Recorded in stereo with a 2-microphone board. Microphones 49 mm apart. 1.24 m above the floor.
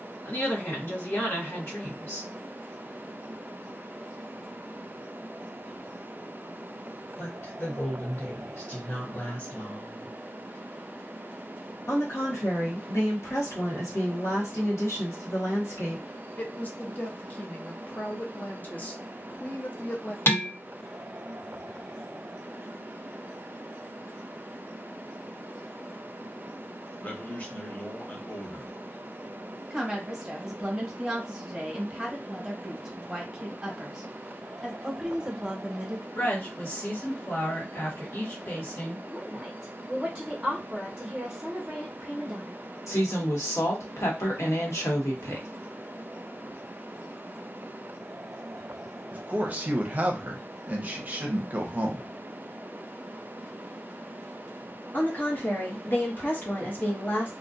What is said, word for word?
On the other hand, Josiana had dreams. But the golden days did not last long. On the contrary, they impressed one as being lasting additions to the landscape. It was the death-keening of proud Atlantis, queen of the Atlantic. Revolutionary law and order. Comrade Bristow has blown into the office today in padded leather boots with white kid uppers. Has openings above the knitted bread with seasoned flour after each basting. One night, we went to the opera to hear a celebrated prima donna. Seasoned with salt, pepper, and anchovy paste. Of course, he would have her, and she shouldn't go home. On the contrary, they impressed one as being last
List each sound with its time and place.
0.2 s a woman speaking: 60° left (ahead or behind), 1.5 m
7.2 s a woman speaking: 55° left (ahead or behind), 1.3 m
11.9 s a woman speaking: 80° left, 1.2 m
16.4 s a woman speaking: 35° left (ahead or behind), 0.6 m
20.3 s dishes clattering: 60° left (ahead or behind), 1.2 m
27.0 s a man speaking: 30° left (ahead or behind), 0.9 m
29.7 s a woman speaking: 10° right (ahead or behind), 1.2 m
34.8 s a woman speaking: 15° right (ahead or behind), 0.6 m
36.1 s a woman speaking: 55° left (ahead or behind), 1.5 m
39.1 s a woman speaking: 10° right (ahead or behind), 0.8 m
42.9 s a woman speaking: 80° left, 1.0 m
49.1 s a man speaking: 35° right (ahead or behind), 0.6 m
54.9 s a woman speaking: 40° left (ahead or behind), 0.9 m